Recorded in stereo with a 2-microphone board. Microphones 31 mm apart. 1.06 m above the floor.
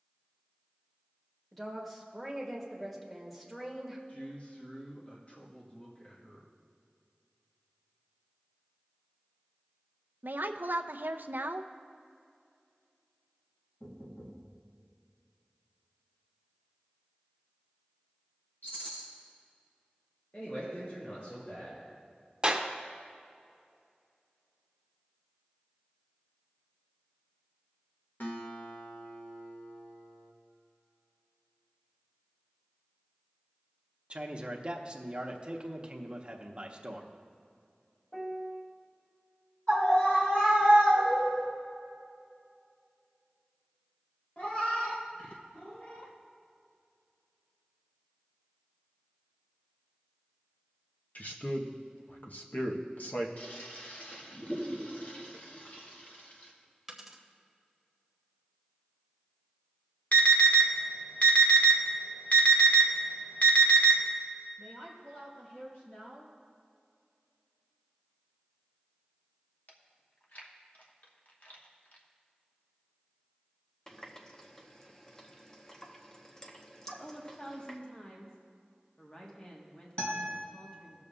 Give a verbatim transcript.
The dog sprang against the wristband, strained. June threw a troubled look at her. May I pull out the hairs now? Chinese are adepts in the art of taking the kingdom of heaven by storm. She stood like a spirit, a sight. May I pull out the hairs now? Oh, a thousand times. Her right hand went out, faltering.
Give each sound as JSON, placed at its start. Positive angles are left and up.
{"t": 1.5, "sound": "a woman speaking", "side_deg": 5, "distance_m": 1.6}
{"t": 4.1, "sound": "a man speaking", "side_deg": 45, "distance_m": 1.5}
{"t": 10.2, "sound": "a woman speaking", "side_deg": -70, "distance_m": 0.5}
{"t": 13.8, "sound": "knocking", "side_deg": 70, "distance_m": 1.5}
{"t": 18.6, "sound": "a rattle", "side_deg": 80, "distance_m": 3.0}
{"t": 20.3, "sound": "a man speaking", "side_deg": 80, "distance_m": 3.5}
{"t": 22.4, "sound": "a clap", "side_deg": -30, "distance_m": 0.8}
{"t": 28.2, "sound": "a guitar", "side_deg": 65, "distance_m": 1.2}
{"t": 34.1, "sound": "a man speaking", "side_deg": -30, "distance_m": 1.0}
{"t": 38.1, "sound": "a piano", "side_deg": 30, "distance_m": 1.4}
{"t": 39.7, "sound": "a scream", "side_deg": 50, "distance_m": 3.5}
{"t": 44.4, "sound": "a cat meowing", "side_deg": 40, "distance_m": 1.2}
{"t": 51.1, "sound": "a man speaking", "side_deg": 60, "distance_m": 1.0}
{"t": 53.4, "sound": "a toilet flushing", "side_deg": 55, "distance_m": 1.3}
{"t": 56.9, "sound": "a dropped coin", "side_deg": -10, "distance_m": 1.0}
{"t": 60.1, "sound": "an alarm", "side_deg": 55, "distance_m": 1.5}
{"t": 64.6, "sound": "a woman speaking", "side_deg": 75, "distance_m": 3.0}
{"t": 69.7, "sound": "chewing", "side_deg": 55, "distance_m": 1.0}
{"t": 73.9, "sound": "a running tap", "side_deg": 20, "distance_m": 0.7}
{"t": 77.0, "sound": "a woman speaking", "side_deg": 35, "distance_m": 1.5}
{"t": 80.0, "sound": "a guitar", "side_deg": 40, "distance_m": 2.0}